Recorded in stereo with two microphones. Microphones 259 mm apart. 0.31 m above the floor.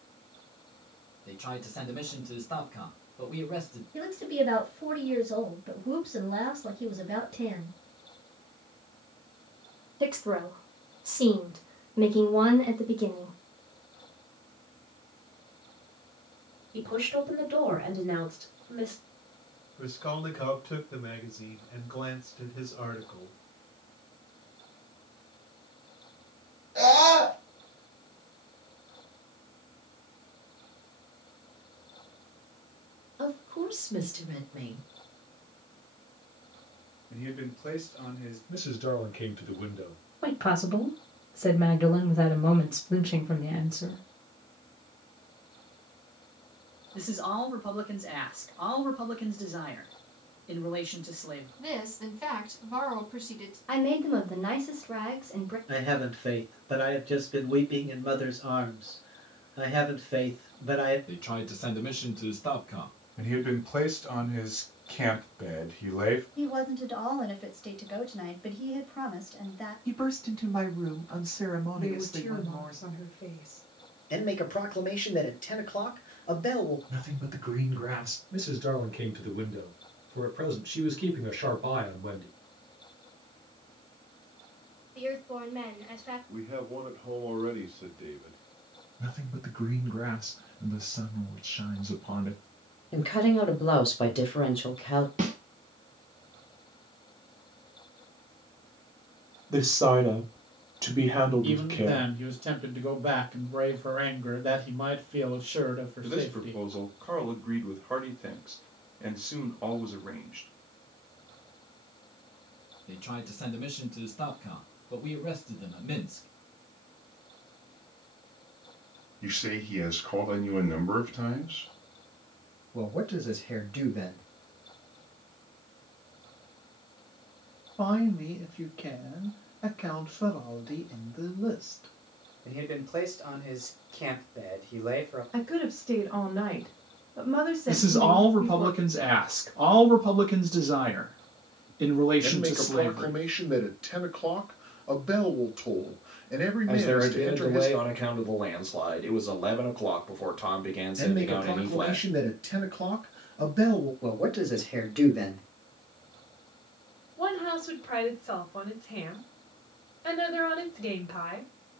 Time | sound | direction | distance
1.2 | a man speaking | 10° left (ahead or behind) | 1.6 m
3.9 | a woman speaking | 35° right (ahead or behind) | 2 m
10.0 | a woman speaking | 15° right (ahead or behind) | 0.9 m
16.7 | a woman speaking | 35° right (ahead or behind) | 1.7 m
19.8 | a man speaking | 15° left (ahead or behind) | 1.3 m
26.8 | a scream | 30° right (ahead or behind) | 1.7 m
33.2 | a woman speaking | 30° right (ahead or behind) | 1.1 m
37.1 | a man speaking | 30° left (ahead or behind) | 1.6 m
38.5 | a man speaking | 25° left (ahead or behind) | 1.9 m
40.2 | a woman speaking | 15° left (ahead or behind) | 1.3 m
46.9 | a man speaking | 5° right (ahead or behind) | 1.2 m
51.6 | a woman speaking | 5° right (ahead or behind) | 2 m
53.7 | a woman speaking | 5° left (ahead or behind) | 0.9 m
55.7 | a man speaking | 25° right (ahead or behind) | 0.9 m
61.1 | a man speaking | 20° left (ahead or behind) | 1.5 m
63.2 | a man speaking | 5° right (ahead or behind) | 1.9 m
66.4 | a woman speaking | centre (ahead or behind) | 1.3 m
69.8 | a woman speaking | 10° right (ahead or behind) | 1.7 m
71.8 | a woman speaking | 25° left (ahead or behind) | 1.3 m
74.1 | a man speaking | 30° left (ahead or behind) | 0.9 m
76.9 | a man speaking | 15° right (ahead or behind) | 1.9 m
78.3 | a man speaking | 45° right (ahead or behind) | 1.6 m
85.0 | a woman speaking | 5° right (ahead or behind) | 1.7 m
86.3 | a man speaking | 20° right (ahead or behind) | 1.0 m
89.0 | a man speaking | 15° right (ahead or behind) | 1.7 m
92.9 | a woman speaking | 20° left (ahead or behind) | 0.9 m
95.2 | a snare drum | 30° right (ahead or behind) | 1.2 m
99.5 | a woman speaking | 15° right (ahead or behind) | 1.0 m
101.4 | a man speaking | 25° right (ahead or behind) | 0.9 m
106.0 | a man speaking | 5° right (ahead or behind) | 0.9 m
112.9 | a man speaking | 25° left (ahead or behind) | 1.3 m
119.2 | a man speaking | 15° right (ahead or behind) | 1.8 m
122.7 | a man speaking | 10° left (ahead or behind) | 1.9 m
127.8 | a woman speaking | 5° left (ahead or behind) | 1.2 m
132.4 | a man speaking | 15° right (ahead or behind) | 1.2 m
135.3 | a woman speaking | 10° right (ahead or behind) | 1.1 m
137.7 | a man speaking | 15° right (ahead or behind) | 1.2 m
142.2 | a man speaking | 5° right (ahead or behind) | 1.0 m
146.7 | a man speaking | 5° right (ahead or behind) | 1.2 m
151.0 | a man speaking | 45° right (ahead or behind) | 1.8 m
154.0 | a man speaking | centre (ahead or behind) | 1.4 m
157.2 | a woman speaking | 15° left (ahead or behind) | 1.2 m